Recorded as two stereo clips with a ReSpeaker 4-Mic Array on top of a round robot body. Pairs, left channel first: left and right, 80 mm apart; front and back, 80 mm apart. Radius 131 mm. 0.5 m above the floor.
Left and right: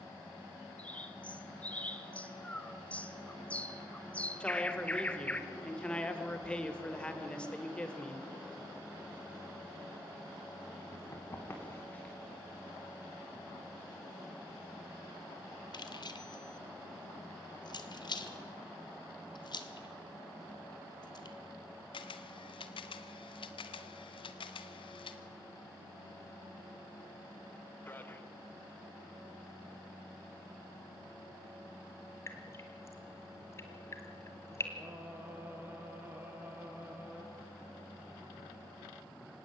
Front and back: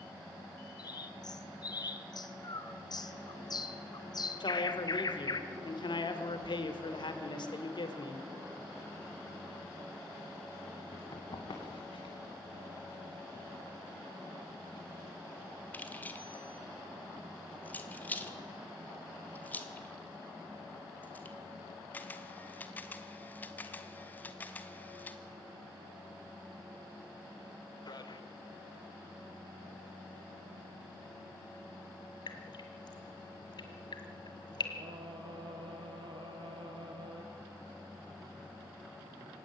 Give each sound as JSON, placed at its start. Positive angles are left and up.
{"t": 0.8, "sound": "a bird", "azimuth_deg": 20, "distance_m": 1.6}
{"t": 4.4, "sound": "a man speaking", "azimuth_deg": 15, "distance_m": 2.5}
{"t": 10.9, "sound": "running footsteps", "azimuth_deg": 40, "distance_m": 3.5}
{"t": 15.7, "sound": "keys jangling", "azimuth_deg": 70, "distance_m": 1.8}
{"t": 21.9, "sound": "a camera shutter", "azimuth_deg": 70, "distance_m": 0.6}
{"t": 27.9, "sound": "a man speaking", "azimuth_deg": 25, "distance_m": 2.0}
{"t": 32.3, "sound": "dripping", "azimuth_deg": 30, "distance_m": 2.0}
{"t": 34.8, "sound": "singing", "azimuth_deg": -155, "distance_m": 2.5}